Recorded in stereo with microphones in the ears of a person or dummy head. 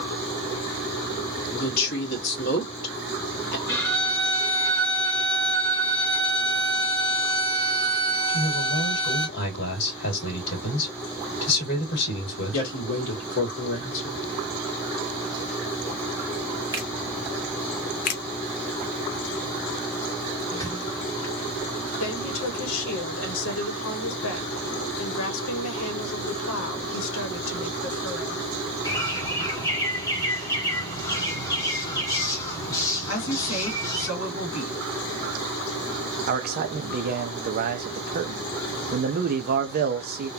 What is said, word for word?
The tree that smoked. She has a large gold eyeglass, has Lady Tippins, to survey the proceedings with. Yet he waited for her answer. Then he took his shield and set it upon his back, and grasping the handles of the plough, he started to make the furrow. As you say, so it will be. Our excitement began with the rise of the curtain, when the moody Varville seeped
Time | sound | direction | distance
1.5 | a woman speaking | 60° left (ahead or behind) | 1.3 m
3.7 | a violin | 5° left (ahead or behind) | 1.9 m
8.3 | a man speaking | 75° left (ahead or behind) | 1.7 m
12.5 | a man speaking | 65° left (ahead or behind) | 1.5 m
16.7 | a finger snap | 20° right (ahead or behind) | 1.3 m
18.1 | a finger snap | 50° left (ahead or behind) | 0.8 m
20.5 | a squeak | 15° left (ahead or behind) | 0.6 m
22.0 | a woman speaking | 80° left | 1.1 m
28.9 | a bird | 15° left (ahead or behind) | 0.9 m
33.1 | a woman speaking | 70° left (ahead or behind) | 2.0 m
36.3 | a man speaking | 50° right (ahead or behind) | 0.6 m